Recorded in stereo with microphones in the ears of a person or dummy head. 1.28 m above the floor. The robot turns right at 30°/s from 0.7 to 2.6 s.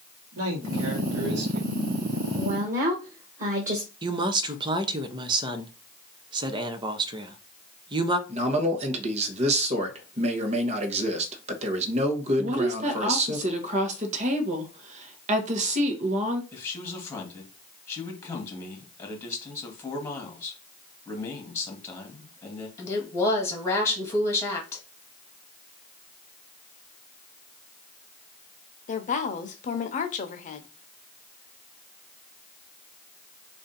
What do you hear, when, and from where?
0.3 s a man speaking: 75° right, 1.8 m; by 1.7 s 45° right, 1.8 m
2.3 s a woman speaking: 35° right (ahead or behind), 0.8 m; by 3.9 s 40° right (ahead or behind), 0.8 m
4.0 s a woman speaking: 25° right (ahead or behind), 0.5 m
8.3 s a man speaking: 35° right (ahead or behind), 1.1 m
12.4 s a woman speaking: 35° right (ahead or behind), 1.0 m
16.5 s a man speaking: 15° left (ahead or behind), 1.6 m
22.8 s a woman speaking: 20° left (ahead or behind), 1.5 m
28.9 s a woman speaking: 30° left (ahead or behind), 0.7 m